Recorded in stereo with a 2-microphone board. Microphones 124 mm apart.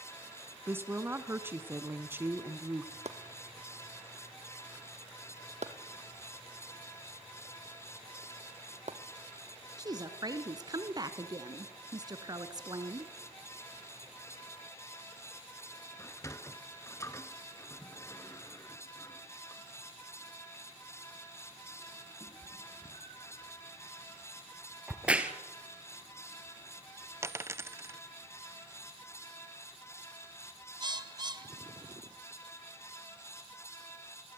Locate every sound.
0.7 s a woman speaking: 20° right (ahead or behind), 1.1 m
3.0 s chopping: 65° right (ahead or behind), 1.8 m
9.8 s a woman speaking: 35° right (ahead or behind), 1.5 m
16.0 s a sliding door: 25° left (ahead or behind), 1.2 m
22.2 s a cat meowing: 45° left (ahead or behind), 5 m
24.9 s a crack: 10° right (ahead or behind), 1.9 m
27.2 s a dropped coin: 20° right (ahead or behind), 0.5 m
30.8 s a bird: 35° right (ahead or behind), 0.7 m